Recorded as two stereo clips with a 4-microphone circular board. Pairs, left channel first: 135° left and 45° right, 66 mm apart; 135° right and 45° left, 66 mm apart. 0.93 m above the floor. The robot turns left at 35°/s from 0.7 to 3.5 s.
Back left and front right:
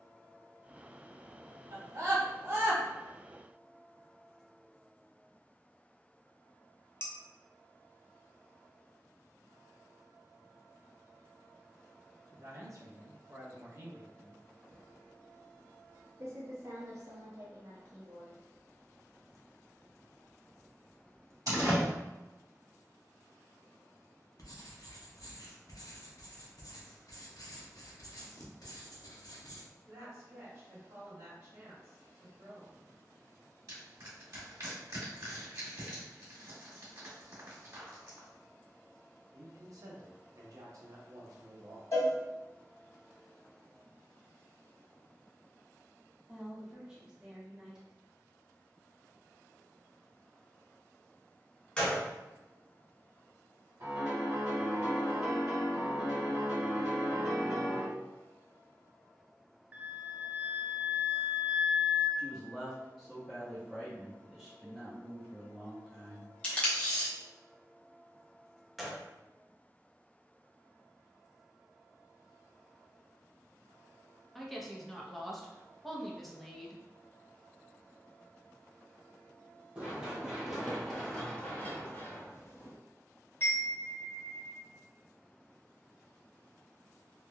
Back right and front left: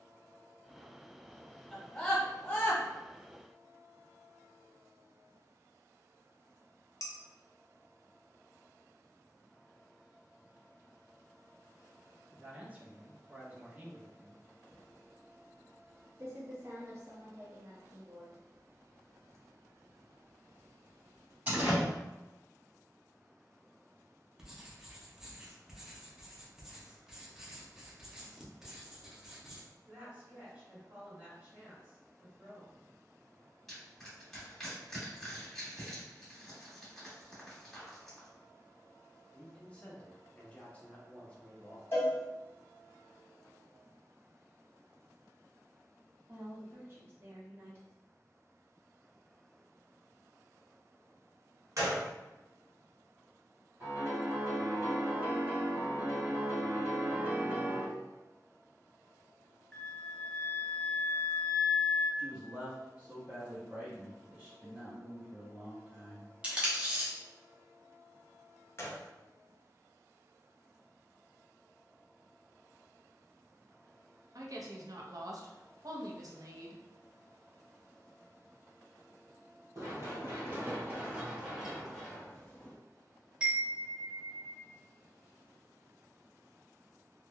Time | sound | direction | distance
1.7 | a scream | 45° right | 0.9 m
7.0 | dishes clattering | 175° right | 0.6 m
12.3 | a man speaking | 20° right | 0.7 m
14.7 | typing on a keyboard | 5° right | 0.7 m
21.5 | a door slam | 20° right | 1.5 m
24.4 | writing | 125° left | 0.5 m
29.9 | a woman speaking | 25° right | 1.8 m
33.7 | crushing | 50° right | 1.5 m
39.3 | a man speaking | 65° right | 0.7 m
41.9 | a cowbell | 170° left | 0.7 m
46.3 | a woman speaking | 25° left | 0.9 m
51.8 | a gunshot | 65° left | 1.2 m
53.8 | a piano | 15° right | 1.6 m
59.7 | a flute | 70° right | 0.5 m
62.2 | a man speaking | 35° left | 0.7 m
66.4 | tape being pulled | 90° left | 0.8 m
68.8 | a gunshot | 130° right | 0.6 m
74.3 | a woman speaking | 45° left | 0.6 m
79.8 | running footsteps | 25° left | 1.3 m
83.4 | a chime | 105° left | 0.9 m